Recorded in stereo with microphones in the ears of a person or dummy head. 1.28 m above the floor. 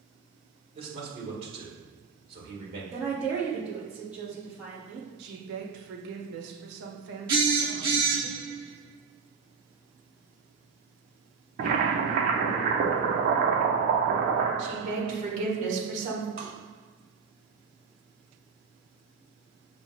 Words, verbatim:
This must be looked to. So he remained. Then I dare you to do it, said Josie defiantly. She begged forgiveness for some fancy wrong. She begged forgiveness for some...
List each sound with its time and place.
0.8 s a man speaking: 40° right (ahead or behind), 1.8 m
2.9 s a woman speaking: 10° right (ahead or behind), 1.7 m
5.2 s a woman speaking: 70° right (ahead or behind), 0.8 m
7.3 s a phone buzzing: 35° right (ahead or behind), 1.2 m
11.6 s boiling: 55° right (ahead or behind), 0.9 m
14.6 s a woman speaking: 50° right (ahead or behind), 1.4 m
16.4 s tapping: 30° right (ahead or behind), 1.3 m